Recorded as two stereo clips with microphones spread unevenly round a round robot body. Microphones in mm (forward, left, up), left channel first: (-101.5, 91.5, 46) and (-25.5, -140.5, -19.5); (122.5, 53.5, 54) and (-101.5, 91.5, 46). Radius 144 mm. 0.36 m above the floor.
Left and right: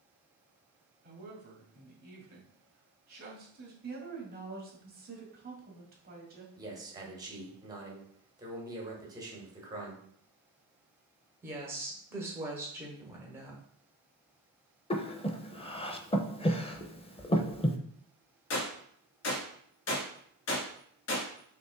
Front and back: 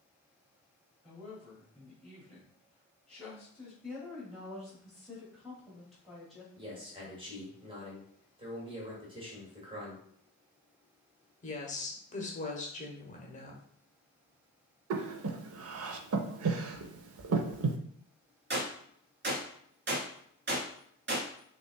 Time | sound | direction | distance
1.0 | a woman speaking | 95° right | 1.9 m
3.8 | a woman speaking | 100° right | 1.7 m
6.6 | a man speaking | 130° right | 1.4 m
11.4 | a woman speaking | 30° right | 1.0 m
14.9 | breathing | 175° right | 0.5 m
18.5 | a gunshot | 130° left | 1.5 m